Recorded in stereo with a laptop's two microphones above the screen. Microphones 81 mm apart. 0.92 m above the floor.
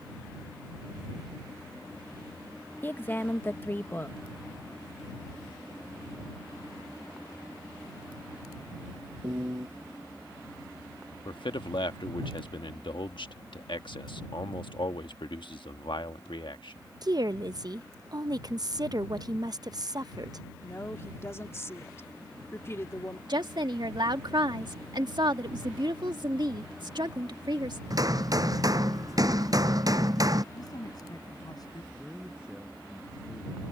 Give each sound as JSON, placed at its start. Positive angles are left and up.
{"t": 2.8, "sound": "a woman speaking", "side_deg": 25}
{"t": 9.2, "sound": "a piano", "side_deg": -50}
{"t": 11.2, "sound": "a man speaking", "side_deg": 75}
{"t": 17.0, "sound": "a woman speaking", "side_deg": -50}
{"t": 20.6, "sound": "a woman speaking", "side_deg": 30}
{"t": 23.3, "sound": "a woman speaking", "side_deg": -65}
{"t": 27.9, "sound": "hammering", "side_deg": -45}
{"t": 30.5, "sound": "a woman speaking", "side_deg": 50}
{"t": 31.9, "sound": "a man speaking", "side_deg": -10}